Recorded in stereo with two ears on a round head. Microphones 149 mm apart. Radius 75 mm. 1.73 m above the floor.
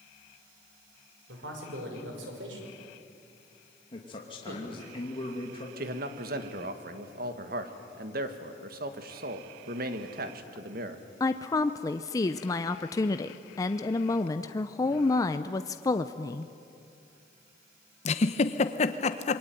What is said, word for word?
The possibility of salvation. At such times, anyone may trust. She had not presented her offering with all her heart, and therefore her selfish soul remaining attached to the mirror. I promptly seized my opportunity, and in a moment her whole mind was full of me.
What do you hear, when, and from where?
1.3 s a man speaking: 80° right, 6 m
3.9 s a man speaking: 30° left (ahead or behind), 2.5 m
5.8 s a man speaking: 60° right (ahead or behind), 1.9 m
11.2 s a woman speaking: 20° left (ahead or behind), 0.7 m
18.1 s a giggle: 40° left (ahead or behind), 1.0 m